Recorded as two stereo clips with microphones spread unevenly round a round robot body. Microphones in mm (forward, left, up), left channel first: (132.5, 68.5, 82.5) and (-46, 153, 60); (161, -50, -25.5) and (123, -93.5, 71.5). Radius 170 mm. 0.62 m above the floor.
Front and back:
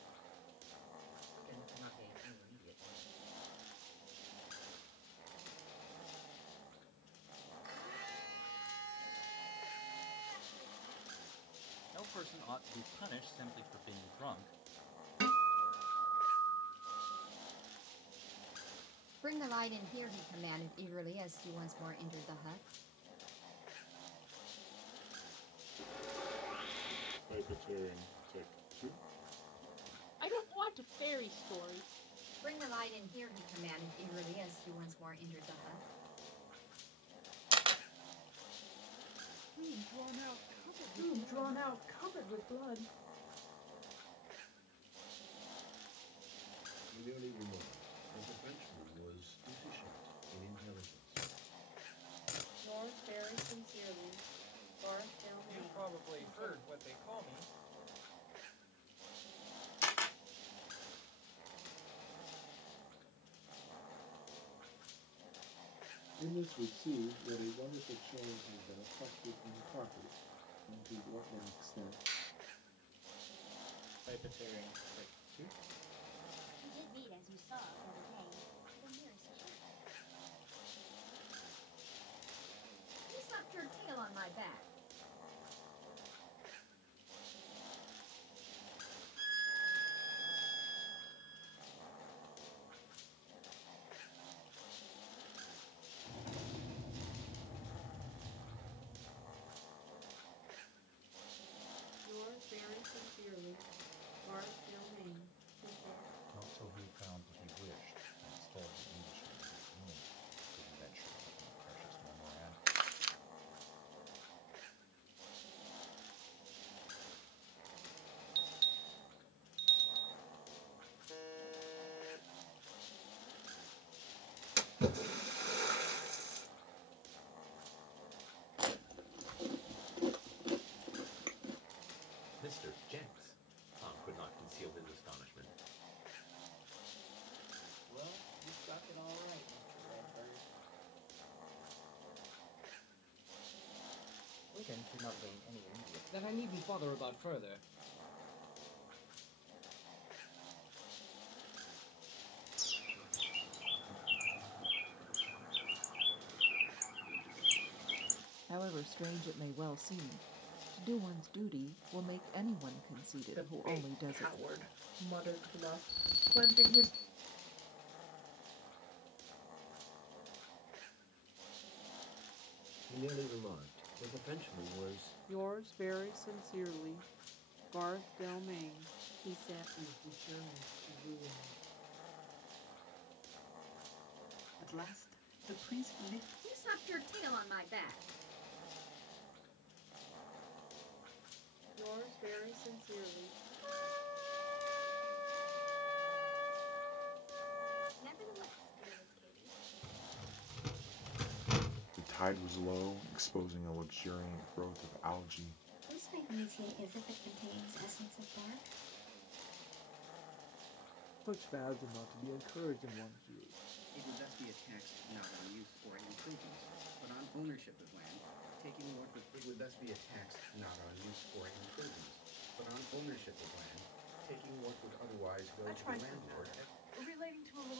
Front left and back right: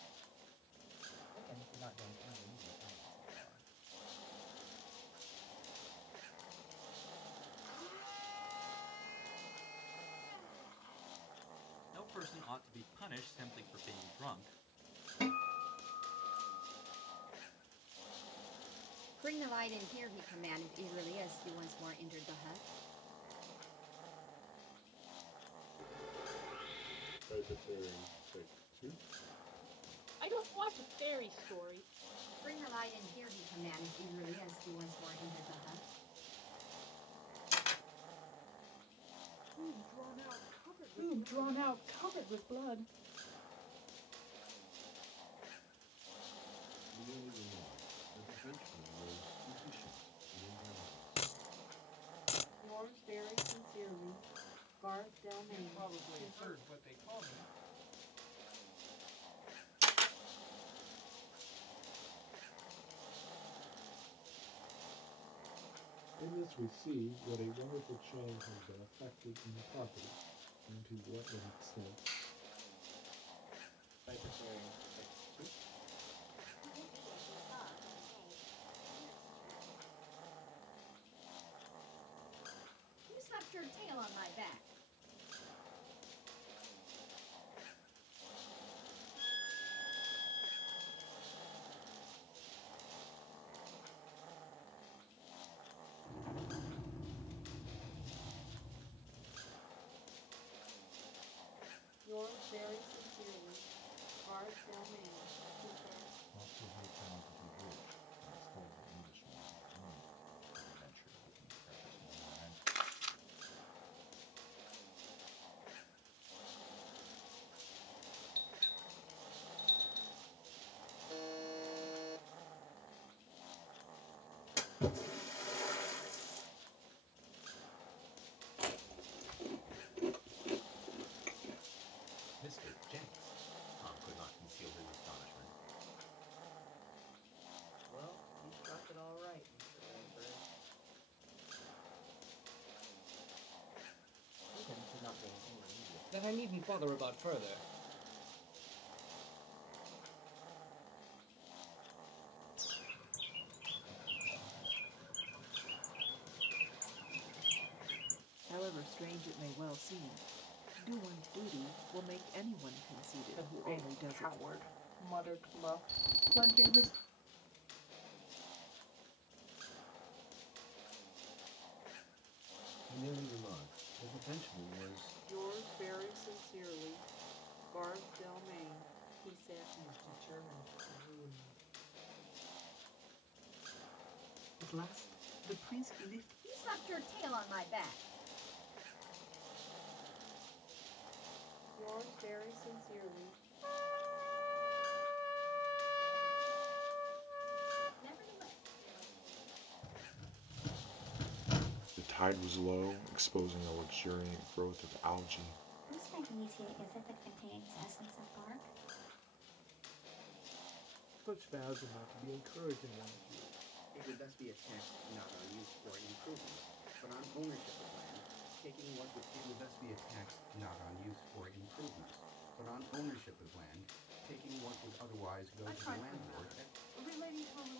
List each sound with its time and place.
1.3 s a man speaking: 165° left, 2.5 m
7.6 s a blender: 120° left, 2.5 m
11.9 s a man speaking: 45° left, 1.2 m
15.2 s a guitar: 170° left, 0.9 m
19.2 s a woman speaking: 160° right, 0.9 m
25.8 s sawing: 65° left, 0.9 m
27.3 s tearing paper: 95° left, 3 m
30.2 s a woman speaking: 30° left, 0.8 m
32.4 s a woman speaking: 70° left, 3 m
37.5 s a camera shutter: 90° left, 0.6 m
39.6 s a woman speaking: 140° left, 1.0 m
41.0 s a woman speaking: 100° right, 1.2 m
46.9 s a man speaking: 130° left, 2.0 m
51.2 s a dropped coin: 15° right, 0.5 m
52.6 s a woman speaking: 100° left, 3.5 m
55.5 s a woman speaking: 70° left, 3 m
59.8 s a camera shutter: 110° right, 0.9 m
66.2 s a man speaking: 155° right, 1.3 m
72.1 s a finger snap: 150° left, 1.5 m
74.1 s tearing paper: 170° left, 1.1 m
76.6 s a woman speaking: 90° left, 3.5 m
83.1 s a woman speaking: 145° right, 1.4 m
89.2 s a violin: 165° left, 1.2 m
96.0 s an explosion: 90° left, 5 m
102.0 s a woman speaking: 170° right, 1.7 m
106.3 s a man speaking: 70° left, 3 m
112.7 s crumpling: straight behind, 0.6 m
118.3 s a bell: 170° left, 0.8 m
121.1 s a buzzer: 125° right, 0.9 m
124.6 s a splash: 120° left, 1.9 m
128.6 s chewing: 135° left, 1.2 m
132.4 s a man speaking: 70° left, 2.0 m
137.9 s a man speaking: 100° left, 3 m
144.5 s a man speaking: 55° left, 4 m
146.1 s a man speaking: 85° right, 0.9 m
152.6 s a bird: 65° left, 1.3 m
158.5 s a woman speaking: 145° left, 0.6 m
163.3 s a woman speaking: 125° left, 1.9 m
165.9 s an alarm: 145° right, 1.7 m
172.9 s a man speaking: 75° left, 2.5 m
175.3 s a woman speaking: 75° left, 1.2 m
179.8 s a woman speaking: 110° left, 2.5 m
184.6 s a man speaking: 55° left, 1.9 m
186.4 s a woman speaking: 140° left, 2 m
191.8 s a woman speaking: 155° left, 2 m
193.6 s a trumpet: 120° right, 0.9 m
198.0 s a woman speaking: 65° left, 4.5 m
199.8 s a rattle: 65° left, 1.8 m
202.0 s a man speaking: 100° right, 0.7 m
205.9 s a woman speaking: 110° left, 3 m
211.2 s a man speaking: 45° left, 0.7 m
213.9 s a man speaking: 175° left, 1.3 m
219.3 s a man speaking: 175° left, 2 m
225.7 s a woman speaking: 80° left, 4.5 m